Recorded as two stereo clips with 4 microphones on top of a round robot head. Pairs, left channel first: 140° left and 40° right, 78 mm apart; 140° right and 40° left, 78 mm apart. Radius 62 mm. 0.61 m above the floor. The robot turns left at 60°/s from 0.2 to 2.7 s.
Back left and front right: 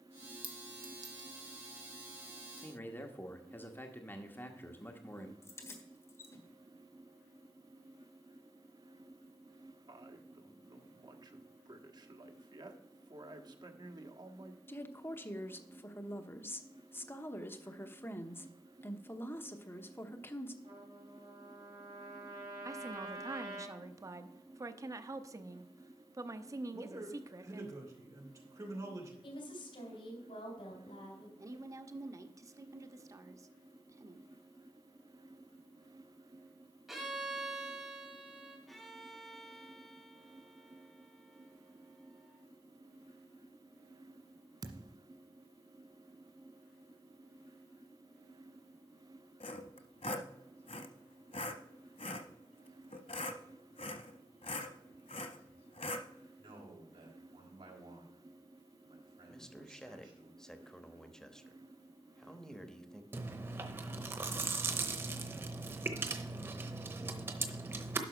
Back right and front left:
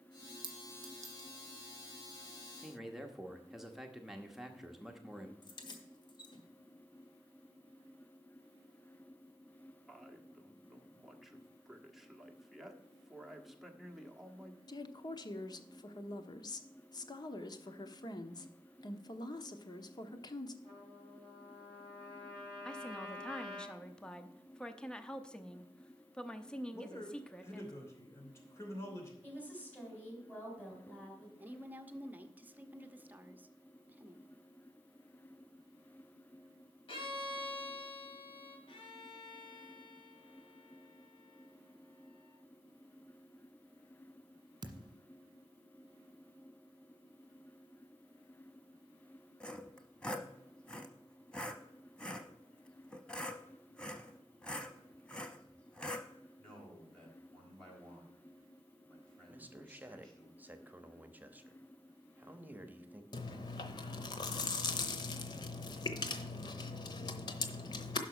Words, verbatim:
Machinery, therefore, has affected manufacturers much more. Im- I don't know much of British life yet, for I've spent nearly all my... She had courtiers for her lovers, scholars for her friends, and philosophers for her counsel. I sing all the time, Michelle replied, for I cannot help singing. But my singing Mother, is a secret. Pedagogy and, and criminology. He was a sturdy, well-built lad. And he went out in the night to sleep under the stars. Penny. Mister Shattuck, said Colonel Winchester, how near do you think...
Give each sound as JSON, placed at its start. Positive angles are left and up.
{"t": 0.4, "sound": "a clink", "azimuth_deg": 35, "distance_m": 1.0}
{"t": 2.6, "sound": "a man speaking", "azimuth_deg": 125, "distance_m": 1.0}
{"t": 5.4, "sound": "keys jangling", "azimuth_deg": -165, "distance_m": 1.5}
{"t": 9.9, "sound": "a man speaking", "azimuth_deg": -45, "distance_m": 1.4}
{"t": 14.7, "sound": "a woman speaking", "azimuth_deg": -160, "distance_m": 1.0}
{"t": 20.6, "sound": "a trumpet", "azimuth_deg": -70, "distance_m": 4.0}
{"t": 22.6, "sound": "a woman speaking", "azimuth_deg": -65, "distance_m": 0.8}
{"t": 26.7, "sound": "a man speaking", "azimuth_deg": -85, "distance_m": 3.0}
{"t": 29.2, "sound": "a woman speaking", "azimuth_deg": 150, "distance_m": 4.0}
{"t": 31.4, "sound": "a woman speaking", "azimuth_deg": -20, "distance_m": 1.0}
{"t": 36.9, "sound": "a violin", "azimuth_deg": -125, "distance_m": 2.5}
{"t": 38.7, "sound": "a violin", "azimuth_deg": -130, "distance_m": 2.0}
{"t": 44.6, "sound": "a thud", "azimuth_deg": 0, "distance_m": 1.2}
{"t": 49.4, "sound": "sawing", "azimuth_deg": 140, "distance_m": 0.7}
{"t": 56.4, "sound": "a man speaking", "azimuth_deg": -60, "distance_m": 3.5}
{"t": 59.3, "sound": "a man speaking", "azimuth_deg": 65, "distance_m": 1.1}
{"t": 63.1, "sound": "chewing", "azimuth_deg": -105, "distance_m": 0.9}